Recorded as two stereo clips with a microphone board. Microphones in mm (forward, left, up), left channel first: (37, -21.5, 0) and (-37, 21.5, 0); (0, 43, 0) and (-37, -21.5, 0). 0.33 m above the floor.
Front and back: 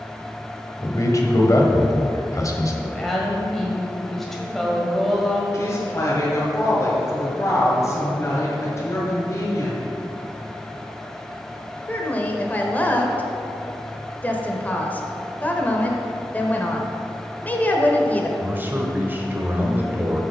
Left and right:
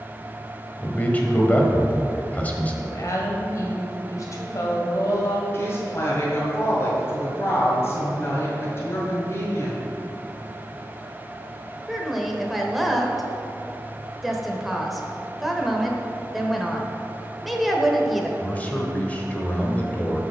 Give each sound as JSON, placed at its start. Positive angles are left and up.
{"t": 0.8, "sound": "a man speaking", "azimuth_deg": 0, "distance_m": 1.2}
{"t": 2.8, "sound": "a woman speaking", "azimuth_deg": 55, "distance_m": 1.5}
{"t": 5.5, "sound": "a woman speaking", "azimuth_deg": 15, "distance_m": 1.8}
{"t": 11.9, "sound": "a woman speaking", "azimuth_deg": -35, "distance_m": 0.8}
{"t": 18.4, "sound": "a man speaking", "azimuth_deg": 110, "distance_m": 1.0}